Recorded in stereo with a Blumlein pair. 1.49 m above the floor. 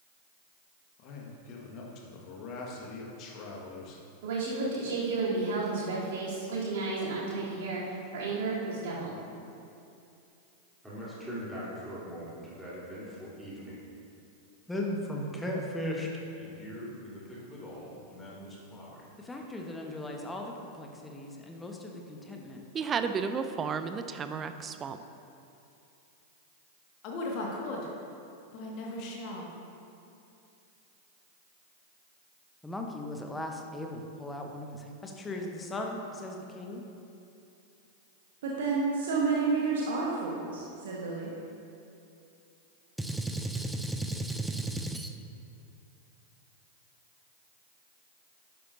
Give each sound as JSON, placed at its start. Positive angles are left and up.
{"t": 1.0, "sound": "a man speaking", "azimuth_deg": 40, "distance_m": 1.8}
{"t": 4.2, "sound": "a woman speaking", "azimuth_deg": -55, "distance_m": 3.0}
{"t": 10.8, "sound": "a man speaking", "azimuth_deg": 0, "distance_m": 3.5}
{"t": 14.7, "sound": "a man speaking", "azimuth_deg": 10, "distance_m": 1.6}
{"t": 16.4, "sound": "a man speaking", "azimuth_deg": 15, "distance_m": 3.0}
{"t": 19.2, "sound": "a woman speaking", "azimuth_deg": 10, "distance_m": 1.2}
{"t": 22.8, "sound": "a woman speaking", "azimuth_deg": -25, "distance_m": 0.5}
{"t": 27.0, "sound": "a woman speaking", "azimuth_deg": 40, "distance_m": 1.9}
{"t": 32.6, "sound": "a woman speaking", "azimuth_deg": 5, "distance_m": 1.0}
{"t": 35.0, "sound": "a woman speaking", "azimuth_deg": 20, "distance_m": 1.2}
{"t": 38.4, "sound": "a woman speaking", "azimuth_deg": -60, "distance_m": 1.2}
{"t": 43.0, "sound": "a gunshot", "azimuth_deg": 0, "distance_m": 0.5}